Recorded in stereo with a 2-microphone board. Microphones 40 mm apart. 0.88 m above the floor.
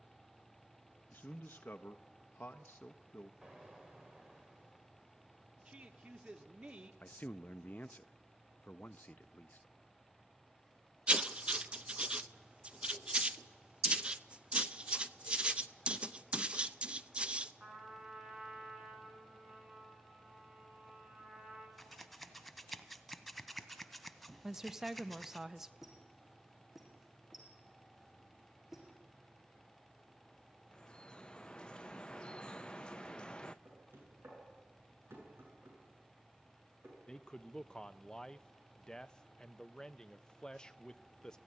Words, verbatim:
Soon discover high silk-built. She accuses me. I soon learned the answer, for one seat at least. When Sir Sagramore saw his they could look on life, death, and the rending of flesh with the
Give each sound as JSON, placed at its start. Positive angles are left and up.
{"t": 1.1, "sound": "a man speaking", "side_deg": 50, "distance_m": 0.7}
{"t": 3.4, "sound": "an explosion", "side_deg": -10, "distance_m": 3.0}
{"t": 5.7, "sound": "a man speaking", "side_deg": -30, "distance_m": 1.5}
{"t": 7.0, "sound": "a man speaking", "side_deg": 40, "distance_m": 0.6}
{"t": 11.1, "sound": "writing", "side_deg": -25, "distance_m": 0.6}
{"t": 17.6, "sound": "a trumpet", "side_deg": -25, "distance_m": 5.0}
{"t": 21.8, "sound": "scissors", "side_deg": 5, "distance_m": 0.9}
{"t": 24.4, "sound": "a woman speaking", "side_deg": -10, "distance_m": 0.8}
{"t": 25.8, "sound": "a squeak", "side_deg": -5, "distance_m": 5.0}
{"t": 30.7, "sound": "dripping", "side_deg": 20, "distance_m": 0.5}
{"t": 33.6, "sound": "knocking", "side_deg": -70, "distance_m": 8.5}
{"t": 37.1, "sound": "a man speaking", "side_deg": 20, "distance_m": 0.5}